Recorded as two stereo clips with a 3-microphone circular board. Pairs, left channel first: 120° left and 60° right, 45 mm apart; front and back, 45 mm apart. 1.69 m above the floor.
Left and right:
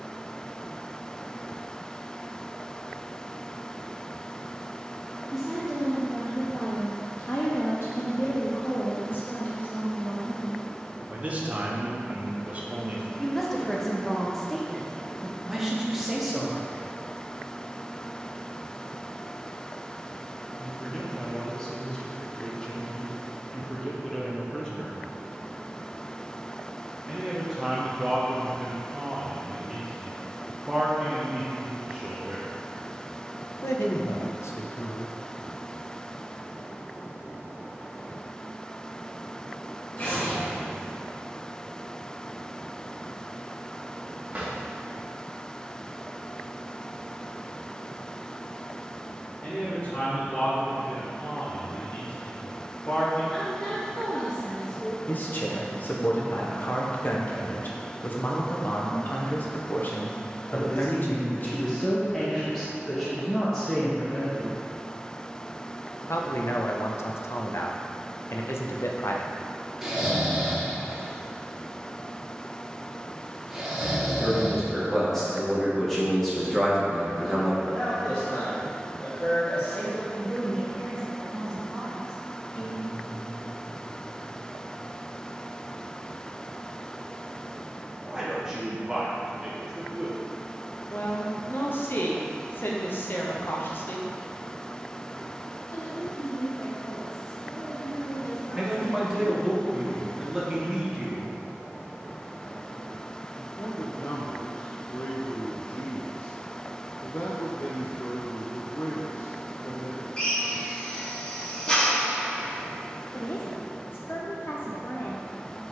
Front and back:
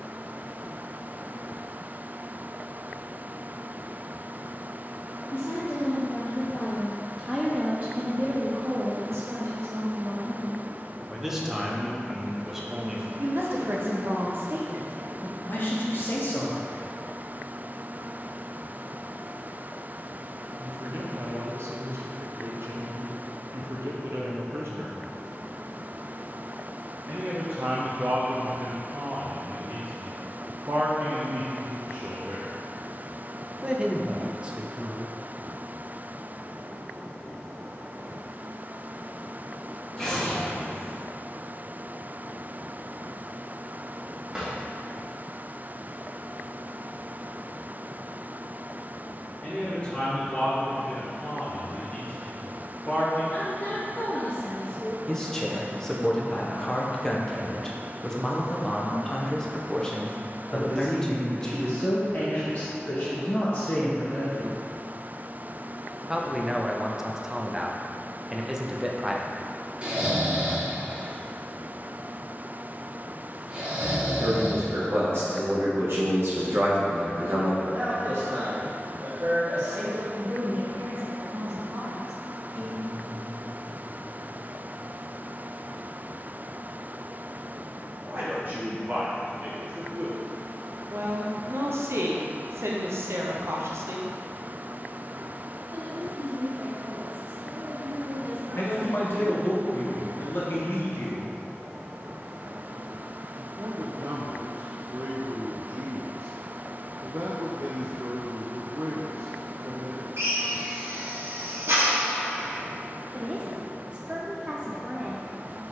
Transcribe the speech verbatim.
I sat down in front of the fire. I watched and barely recalled as much as watching what happened. You must have heard some wrong statement. Why should you say so? Any other time the dog would have been pawing at Mickey, barking at Mickey through the shoulder. Let him bark, Skipper. Any other time the dog would have been pawing at Mickey, barking. I'm not going to Sunday school. His chair, supported by a carved gun carriage, was modeled upon the ponderous proportions of a thirty-two. She was so anxious that she could not stay in her bedroom. You probably know what I want to talk to Tom about, and it isn't a bit private. Bertie was perplexed and wondered what Janice was driving at, but hung up. Not this time. Prefer a safer. Ruin the appearance of our homes and lives. Why don't you invite him to make a trip with you? Well, we'll see, said Miss Sarah cautiously. But don't listen to me carefully, sister. What I know does not I have an sound idea. Walk with you and let me lead you. Before the comforts, bravery was genius. The Bible Gettysburg was the greatest command. It isn't. It's firmly past bread.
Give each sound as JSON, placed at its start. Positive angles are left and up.
{"t": 5.3, "sound": "a woman speaking", "azimuth_deg": 30, "distance_m": 1.2}
{"t": 11.1, "sound": "a man speaking", "azimuth_deg": -100, "distance_m": 0.9}
{"t": 13.2, "sound": "a woman speaking", "azimuth_deg": -155, "distance_m": 0.9}
{"t": 15.2, "sound": "a man speaking", "azimuth_deg": 25, "distance_m": 1.2}
{"t": 20.6, "sound": "a man speaking", "azimuth_deg": -165, "distance_m": 0.8}
{"t": 27.1, "sound": "a man speaking", "azimuth_deg": -135, "distance_m": 0.7}
{"t": 33.6, "sound": "a man speaking", "azimuth_deg": 115, "distance_m": 0.7}
{"t": 40.0, "sound": "an explosion", "azimuth_deg": 80, "distance_m": 1.5}
{"t": 44.3, "sound": "a drawer", "azimuth_deg": -105, "distance_m": 1.8}
{"t": 49.4, "sound": "a man speaking", "azimuth_deg": 65, "distance_m": 1.8}
{"t": 53.3, "sound": "a woman speaking", "azimuth_deg": 55, "distance_m": 0.7}
{"t": 55.1, "sound": "a man speaking", "azimuth_deg": 80, "distance_m": 0.9}
{"t": 60.5, "sound": "a woman speaking", "azimuth_deg": 55, "distance_m": 1.0}
{"t": 66.1, "sound": "a man speaking", "azimuth_deg": 105, "distance_m": 0.6}
{"t": 69.8, "sound": "snoring", "azimuth_deg": -130, "distance_m": 1.3}
{"t": 74.2, "sound": "a man speaking", "azimuth_deg": -155, "distance_m": 1.4}
{"t": 77.6, "sound": "a man speaking", "azimuth_deg": 175, "distance_m": 1.5}
{"t": 80.1, "sound": "a woman speaking", "azimuth_deg": -155, "distance_m": 1.1}
{"t": 82.5, "sound": "a guitar", "azimuth_deg": 175, "distance_m": 1.9}
{"t": 88.1, "sound": "a man speaking", "azimuth_deg": -135, "distance_m": 1.1}
{"t": 90.9, "sound": "a woman speaking", "azimuth_deg": 160, "distance_m": 0.9}
{"t": 95.7, "sound": "a woman speaking", "azimuth_deg": 135, "distance_m": 1.1}
{"t": 98.5, "sound": "a man speaking", "azimuth_deg": 15, "distance_m": 1.3}
{"t": 103.4, "sound": "a man speaking", "azimuth_deg": 155, "distance_m": 0.5}
{"t": 110.2, "sound": "a drill", "azimuth_deg": -175, "distance_m": 1.6}
{"t": 113.1, "sound": "a woman speaking", "azimuth_deg": 125, "distance_m": 0.5}